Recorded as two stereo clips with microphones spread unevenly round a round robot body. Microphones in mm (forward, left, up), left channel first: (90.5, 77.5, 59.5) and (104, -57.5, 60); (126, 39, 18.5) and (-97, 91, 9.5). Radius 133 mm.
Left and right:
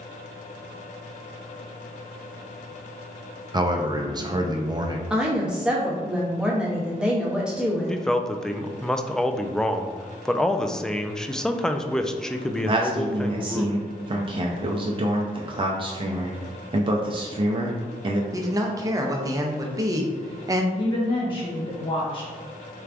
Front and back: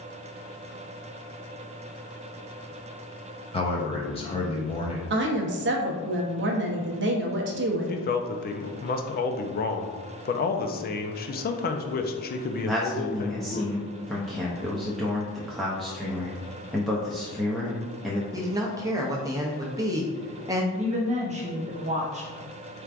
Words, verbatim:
I know several who have more money than they know what to do with. She felt that they m- must all be wrong, but all the same, she sometimes wished she could be an old kangaroo. She did not care what the end would be, and even then she watched.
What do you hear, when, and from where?
3.5 s a man speaking: 60° right, 0.7 m
5.1 s a woman speaking: 165° right, 0.7 m
7.9 s a man speaking: 10° left, 0.5 m
12.7 s a man speaking: 105° right, 0.5 m
18.3 s a man speaking: 130° right, 0.6 m
20.7 s a woman speaking: 125° left, 1.3 m